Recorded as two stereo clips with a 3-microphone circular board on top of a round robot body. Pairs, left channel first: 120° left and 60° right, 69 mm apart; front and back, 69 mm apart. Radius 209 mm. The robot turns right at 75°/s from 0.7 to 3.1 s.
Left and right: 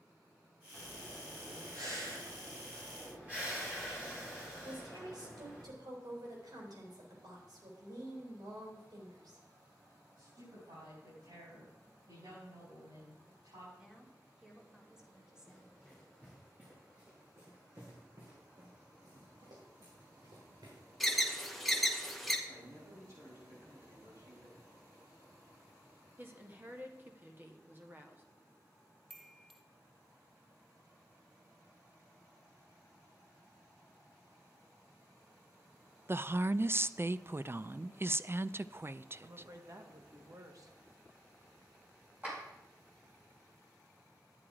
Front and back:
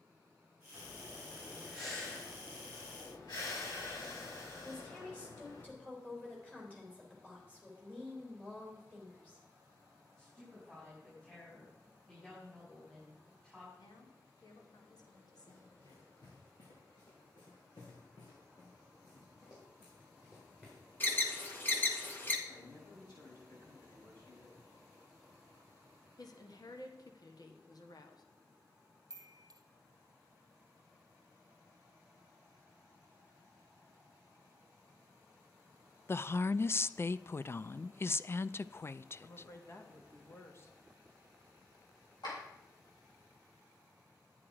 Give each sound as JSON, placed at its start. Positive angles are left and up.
{"t": 0.7, "sound": "breathing", "azimuth_deg": -170, "distance_m": 6.5}
{"t": 4.6, "sound": "a woman speaking", "azimuth_deg": -65, "distance_m": 4.0}
{"t": 10.2, "sound": "a woman speaking", "azimuth_deg": -70, "distance_m": 5.5}
{"t": 13.8, "sound": "a woman speaking", "azimuth_deg": 20, "distance_m": 2.5}
{"t": 15.5, "sound": "running footsteps", "azimuth_deg": 20, "distance_m": 6.0}
{"t": 21.0, "sound": "an alarm", "azimuth_deg": 30, "distance_m": 1.9}
{"t": 22.5, "sound": "a man speaking", "azimuth_deg": -20, "distance_m": 7.0}
{"t": 26.2, "sound": "a woman speaking", "azimuth_deg": -5, "distance_m": 1.7}
{"t": 29.1, "sound": "a chime", "azimuth_deg": -150, "distance_m": 0.7}
{"t": 36.1, "sound": "a woman speaking", "azimuth_deg": -30, "distance_m": 0.6}
{"t": 39.2, "sound": "a woman speaking", "azimuth_deg": -45, "distance_m": 1.6}
{"t": 42.2, "sound": "a clap", "azimuth_deg": 10, "distance_m": 5.0}